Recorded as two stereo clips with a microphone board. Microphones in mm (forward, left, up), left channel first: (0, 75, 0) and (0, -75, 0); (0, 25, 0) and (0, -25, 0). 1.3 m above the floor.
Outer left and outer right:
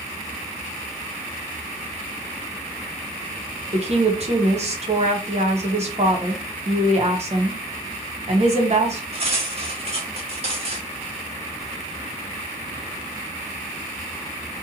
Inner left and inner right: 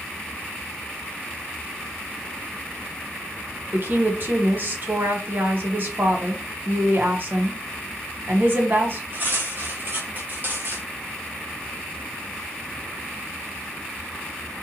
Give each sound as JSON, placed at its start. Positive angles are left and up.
{"t": 3.7, "sound": "a woman speaking", "side_deg": -45, "distance_m": 0.9}
{"t": 9.1, "sound": "cutlery clinking", "side_deg": -40, "distance_m": 0.7}